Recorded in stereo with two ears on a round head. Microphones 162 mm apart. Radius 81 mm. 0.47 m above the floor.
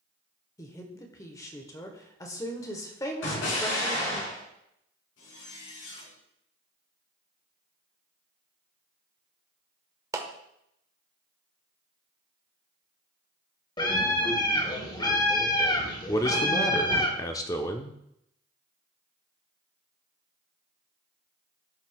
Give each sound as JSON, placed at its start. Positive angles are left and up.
{"t": 0.6, "sound": "a woman speaking", "side_deg": 20, "distance_m": 1.5}
{"t": 3.2, "sound": "an explosion", "side_deg": 80, "distance_m": 4.5}
{"t": 5.2, "sound": "a zipper", "side_deg": 75, "distance_m": 5.0}
{"t": 10.1, "sound": "a clap", "side_deg": -20, "distance_m": 1.2}
{"t": 13.8, "sound": "a scream", "side_deg": 25, "distance_m": 3.0}
{"t": 16.1, "sound": "a man speaking", "side_deg": 20, "distance_m": 0.7}